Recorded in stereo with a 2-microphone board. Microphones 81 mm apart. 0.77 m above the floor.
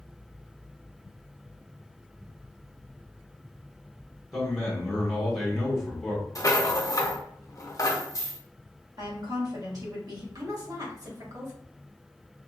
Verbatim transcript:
Some men learn all they know from books. I am confident he would be... I must not, said Freckles.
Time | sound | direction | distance
4.3 | a man speaking | centre (ahead or behind) | 1.3 m
6.3 | a rattle | 45° left (ahead or behind) | 0.8 m
9.0 | a woman speaking | 55° right (ahead or behind) | 1.3 m
10.3 | a woman speaking | 50° right (ahead or behind) | 1.4 m